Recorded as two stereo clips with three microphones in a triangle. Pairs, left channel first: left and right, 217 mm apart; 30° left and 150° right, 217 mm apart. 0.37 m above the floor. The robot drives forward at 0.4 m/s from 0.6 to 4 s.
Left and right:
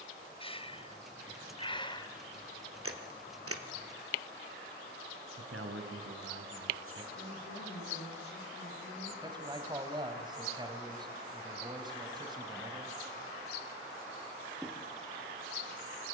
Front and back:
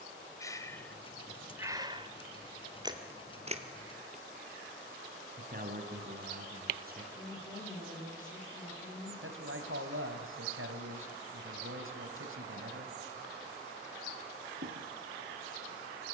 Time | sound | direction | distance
0.4 | breathing | 80° left | 0.7 m
2.8 | a camera shutter | 80° right | 1.7 m
5.4 | a man speaking | 105° right | 4 m
7.1 | a woman speaking | 85° left | 8 m
9.2 | a man speaking | 160° right | 2.5 m
14.6 | a thud | straight behind | 2.0 m